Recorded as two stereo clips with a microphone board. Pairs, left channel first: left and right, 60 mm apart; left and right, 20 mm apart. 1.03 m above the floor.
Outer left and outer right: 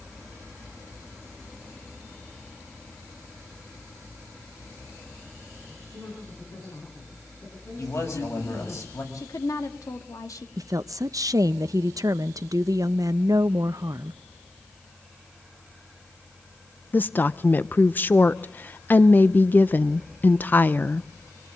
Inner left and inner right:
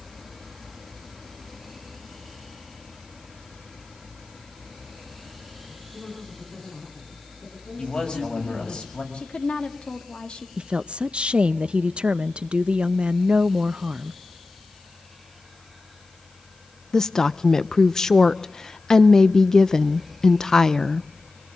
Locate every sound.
5.7 s a woman speaking: 85° left, 9.5 m
7.8 s a man speaking: 60° left (ahead or behind), 7 m
9.1 s a woman speaking: 70° left (ahead or behind), 2 m
10.6 s a woman speaking: 75° right (ahead or behind), 0.5 m
16.9 s a woman speaking: 30° left (ahead or behind), 0.6 m